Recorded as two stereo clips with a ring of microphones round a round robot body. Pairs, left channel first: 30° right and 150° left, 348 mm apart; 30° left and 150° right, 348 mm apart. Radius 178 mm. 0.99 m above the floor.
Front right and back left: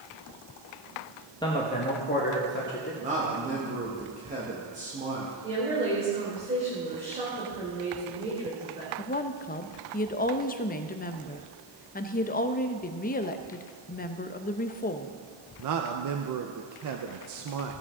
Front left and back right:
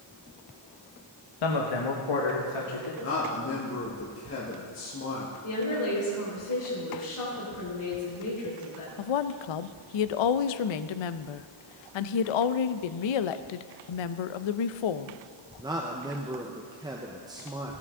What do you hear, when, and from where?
1.4 s a man speaking: 50° left, 1.1 m; by 2.9 s 30° left, 2.5 m
3.0 s a man speaking: 80° left, 1.8 m
5.4 s a woman speaking: 75° left, 3.5 m
9.0 s a woman speaking: 35° left, 0.6 m
15.6 s a man speaking: 135° left, 0.8 m